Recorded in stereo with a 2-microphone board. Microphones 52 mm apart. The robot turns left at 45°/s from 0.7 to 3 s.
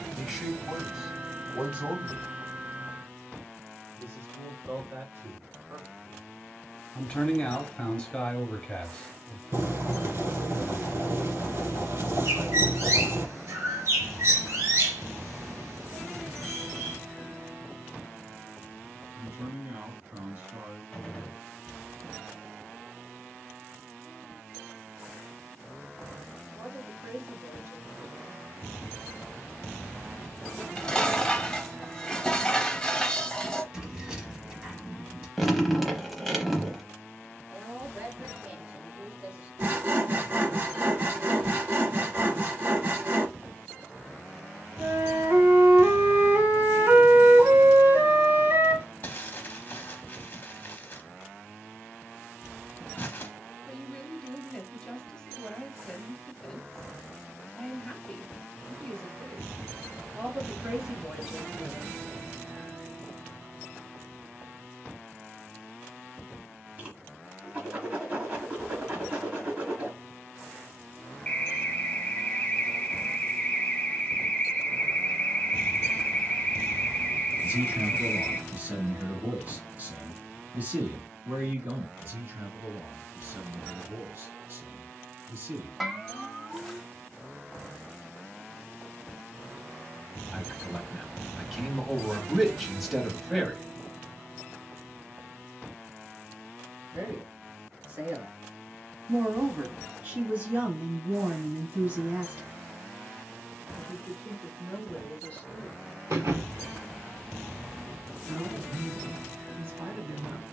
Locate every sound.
0.2 s a man speaking: 5° right, 1.1 m; by 2.3 s 80° right, 1.1 m
4.0 s a man speaking: 45° right (ahead or behind), 1.9 m
7.0 s a man speaking: 20° left (ahead or behind), 1.0 m
9.5 s boiling: 60° right (ahead or behind), 1.7 m
12.2 s a bird: 80° right, 0.9 m
19.1 s a man speaking: 45° right (ahead or behind), 2 m
20.9 s a gunshot: 15° left (ahead or behind), 1.6 m
26.5 s a woman speaking: 60° right (ahead or behind), 2.0 m
30.4 s dishes clattering: 15° left (ahead or behind), 0.6 m
33.7 s keys jangling: 15° right (ahead or behind), 1.0 m
35.4 s dripping: 5° right (ahead or behind), 0.8 m
37.5 s a woman speaking: 30° right (ahead or behind), 1.3 m
39.6 s sawing: 45° right (ahead or behind), 0.7 m
44.8 s a flute: 40° right (ahead or behind), 1.3 m
49.0 s crumpling: 40° left (ahead or behind), 0.6 m
53.7 s a woman speaking: 15° left (ahead or behind), 1.0 m
60.1 s a woman speaking: 20° right (ahead or behind), 1.4 m
66.8 s a whoosh: 30° right (ahead or behind), 1.8 m
71.3 s an alarm: 25° left (ahead or behind), 0.7 m
77.4 s a man speaking: 40° right (ahead or behind), 2 m
82.0 s a man speaking: 60° right (ahead or behind), 2 m
85.8 s a bell: 5° right (ahead or behind), 1.0 m
90.3 s a man speaking: 5° right (ahead or behind), 1.0 m
96.9 s a man speaking: 45° right (ahead or behind), 1.6 m
99.1 s a woman speaking: 40° right (ahead or behind), 1.3 m
103.8 s a woman speaking: 25° left (ahead or behind), 1.1 m
106.1 s a thud: 70° right (ahead or behind), 0.7 m
108.3 s a woman speaking: 45° right (ahead or behind), 2 m